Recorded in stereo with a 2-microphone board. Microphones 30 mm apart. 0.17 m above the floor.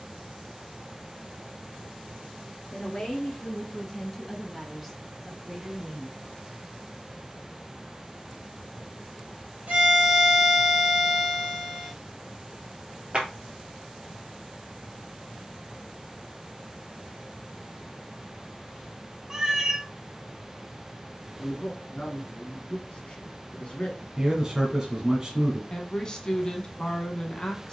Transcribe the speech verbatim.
Then away he flew to attend to other matters of greater need. Here the surface was much smoother. Every student borrowed an axe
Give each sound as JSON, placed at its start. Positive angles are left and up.
{"t": 2.7, "sound": "a woman speaking", "side_deg": 20, "distance_m": 2.5}
{"t": 9.7, "sound": "a violin", "side_deg": -55, "distance_m": 2.5}
{"t": 13.1, "sound": "a clap", "side_deg": -40, "distance_m": 2.5}
{"t": 19.3, "sound": "a cat meowing", "side_deg": -20, "distance_m": 0.7}
{"t": 21.4, "sound": "a man speaking", "side_deg": 35, "distance_m": 2.0}
{"t": 24.2, "sound": "a man speaking", "side_deg": -20, "distance_m": 1.4}
{"t": 25.7, "sound": "a woman speaking", "side_deg": 30, "distance_m": 1.1}